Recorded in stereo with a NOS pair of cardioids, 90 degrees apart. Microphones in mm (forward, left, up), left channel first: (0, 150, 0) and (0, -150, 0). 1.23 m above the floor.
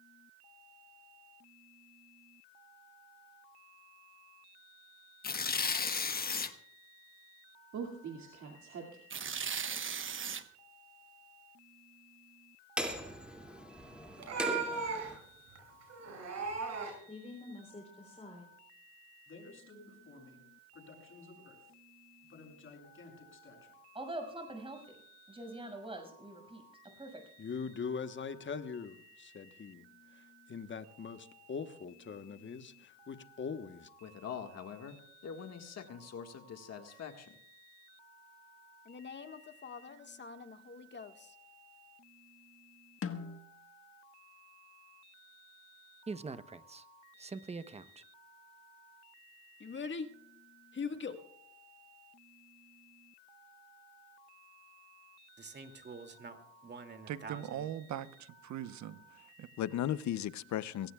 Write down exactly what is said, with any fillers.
Both these cats had... Leaving the message aside. There stood before me productions of Earth, but of gigantic stature. Although plump and healthy, Josiana was, we repeat, a perfect... You do as I tell you, said he, in that most awful tone of his, which always... With it all, however, there went a second source of dissatisfaction. In the name of the Father, the Son, and the Holy Ghost. He is not a prince, simply a count. You ready? Here we go. The same tools, not one in a thousand. Take them all back to prison. Let none of these expressions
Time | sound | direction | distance
5.2 | tearing paper | 30° left | 1.3 m
7.7 | a woman speaking | 70° right | 2.5 m
9.1 | tearing paper | 40° right | 1.2 m
12.8 | hammering | 5° right | 2.5 m
14.2 | a cat meowing | 60° right | 7 m
17.1 | a woman speaking | 20° left | 3.5 m
19.3 | a man speaking | 45° left | 7 m
23.9 | a woman speaking | 20° right | 6.5 m
27.4 | a man speaking | 40° left | 1.2 m
34.0 | a man speaking | 60° left | 1.8 m
38.9 | a woman speaking | 35° left | 1.7 m
43.0 | a snare drum | 45° left | 1.6 m
46.1 | a man speaking | 20° right | 0.9 m
49.6 | a child speaking | 40° left | 1.7 m
55.4 | a man speaking | 35° right | 2.5 m
57.1 | a man speaking | 70° right | 1.0 m
59.6 | a man speaking | 70° left | 0.7 m